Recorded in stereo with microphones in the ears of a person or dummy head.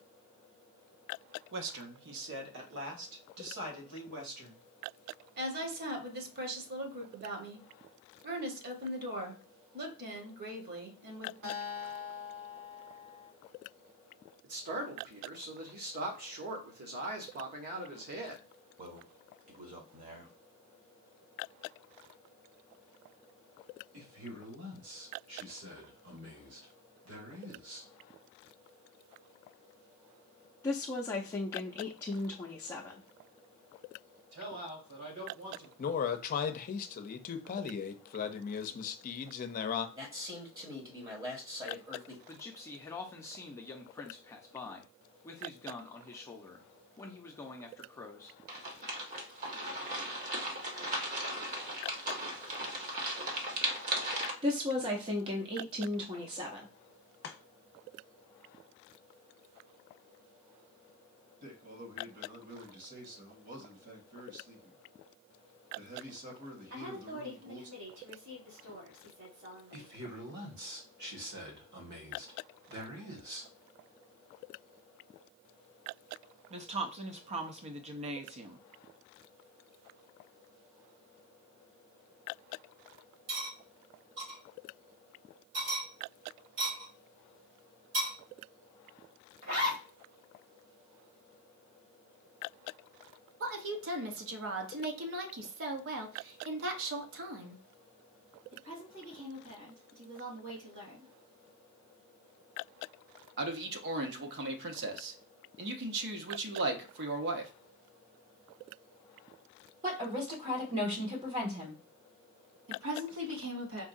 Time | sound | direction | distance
1.5 | a man speaking | 60° right (ahead or behind) | 0.7 m
5.4 | a woman speaking | 55° right (ahead or behind) | 1.4 m
11.4 | a guitar | 65° right (ahead or behind) | 2.0 m
14.4 | a man speaking | 50° right (ahead or behind) | 1.1 m
18.8 | a man speaking | 35° right (ahead or behind) | 1.0 m
23.9 | a man speaking | 85° right | 2.0 m
30.6 | a woman speaking | 20° left (ahead or behind) | 0.6 m
34.3 | a man speaking | 80° right | 2.5 m
35.8 | a man speaking | 45° left (ahead or behind) | 0.6 m
40.0 | a man speaking | 20° right (ahead or behind) | 1.2 m
42.3 | a man speaking | 15° left (ahead or behind) | 0.7 m
48.5 | a rattle | 45° right (ahead or behind) | 1.1 m
54.4 | a woman speaking | 30° right (ahead or behind) | 0.7 m
57.2 | chopping | 55° left (ahead or behind) | 0.8 m
61.4 | a man speaking | 50° right (ahead or behind) | 1.6 m
66.7 | a woman speaking | 75° right (ahead or behind) | 2.5 m
69.7 | a man speaking | 55° right (ahead or behind) | 1.4 m
76.5 | a woman speaking | 30° right (ahead or behind) | 0.5 m
83.3 | cutlery clinking | 60° right (ahead or behind) | 2 m
89.4 | a zipper | 75° right (ahead or behind) | 2.5 m
93.4 | a woman speaking | 70° right (ahead or behind) | 1.1 m
98.5 | a woman speaking | 75° right (ahead or behind) | 3 m
103.4 | a man speaking | 65° right (ahead or behind) | 0.9 m
109.8 | a woman speaking | 45° right (ahead or behind) | 1.3 m
112.7 | a woman speaking | 70° right (ahead or behind) | 1.6 m